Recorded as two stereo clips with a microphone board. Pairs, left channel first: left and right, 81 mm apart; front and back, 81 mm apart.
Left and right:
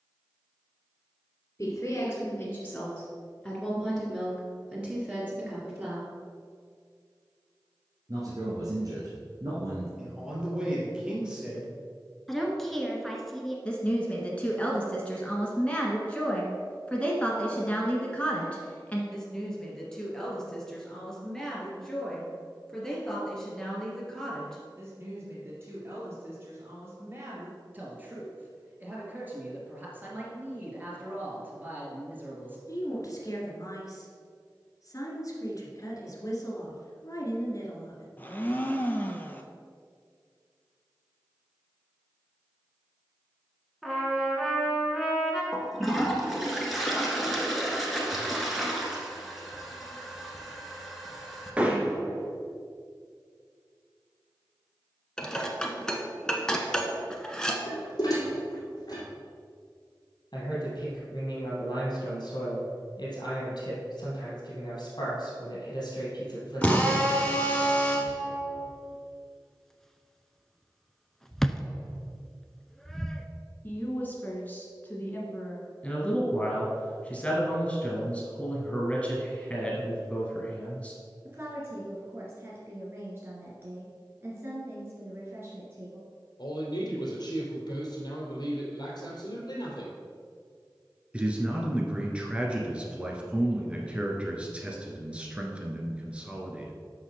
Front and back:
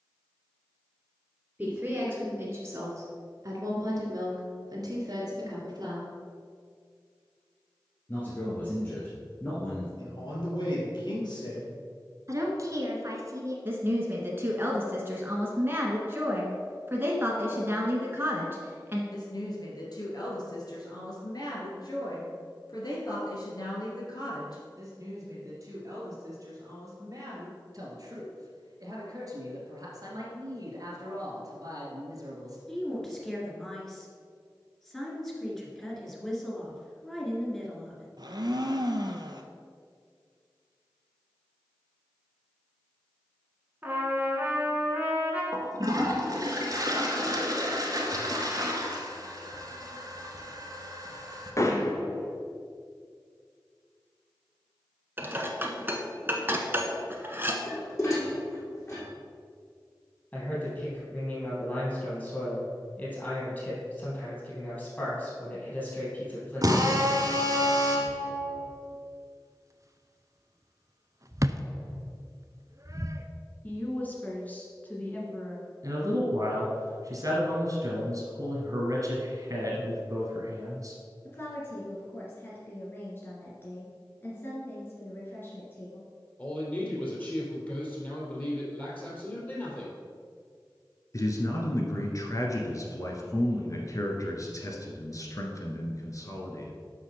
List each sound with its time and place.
1.6 s a woman speaking: 110° left, 1.8 m; by 6.1 s 150° right, 3 m
8.1 s a man speaking: 60° right, 2.0 m
10.0 s a man speaking: 10° right, 3 m
12.3 s a woman speaking: 175° left, 1.5 m
13.7 s a woman speaking: 150° left, 1.2 m
19.1 s a woman speaking: 10° left, 2.5 m
24.8 s a woman speaking: 145° right, 2.5 m
27.7 s a man speaking: 150° right, 2.5 m
32.7 s a woman speaking: 80° left, 1.9 m
38.2 s a blender: 155° left, 0.8 m
43.8 s a trumpet: 170° right, 1.6 m
45.5 s a toilet flushing: straight behind, 1.4 m
51.6 s hammering: 25° right, 1.3 m
55.2 s dishes clattering: 160° left, 0.9 m
57.7 s dishes clattering: 50° left, 3.5 m
60.3 s a man speaking: 65° left, 3 m
66.6 s a drill: 160° left, 1.6 m
68.1 s a thud: 175° left, 0.5 m
73.6 s a woman speaking: 45° left, 1.8 m
75.8 s a man speaking: 160° left, 2 m
81.2 s a woman speaking: 50° right, 1.7 m
86.4 s a man speaking: 65° left, 2.5 m
91.1 s a man speaking: 20° right, 1.5 m